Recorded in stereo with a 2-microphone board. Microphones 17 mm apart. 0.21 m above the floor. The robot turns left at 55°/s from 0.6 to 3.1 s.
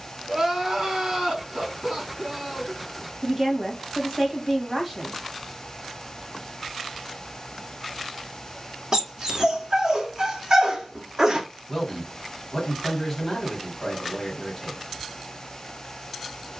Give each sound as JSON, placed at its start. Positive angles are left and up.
{"t": 0.3, "sound": "crying", "azimuth_deg": -45, "distance_m": 1.8}
{"t": 3.2, "sound": "a woman speaking", "side_deg": -20, "distance_m": 1.0}
{"t": 8.9, "sound": "a dog barking", "side_deg": -45, "distance_m": 0.8}
{"t": 11.7, "sound": "a man speaking", "side_deg": 10, "distance_m": 1.7}